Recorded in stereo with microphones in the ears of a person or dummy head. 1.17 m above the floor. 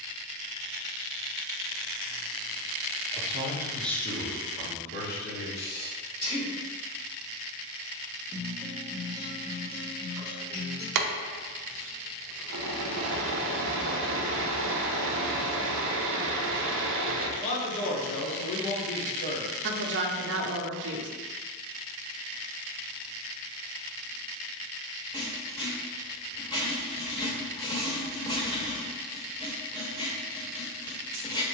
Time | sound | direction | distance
3.1 | a man speaking | 45° right (ahead or behind) | 0.8 m
5.6 | breathing | 30° left (ahead or behind) | 1.8 m
8.3 | a guitar | 5° left (ahead or behind) | 1.1 m
10.9 | boiling | 70° right (ahead or behind) | 0.6 m
17.4 | a man speaking | 40° left (ahead or behind) | 0.9 m
19.6 | a woman speaking | 55° right (ahead or behind) | 0.6 m
25.1 | writing | 20° left (ahead or behind) | 0.6 m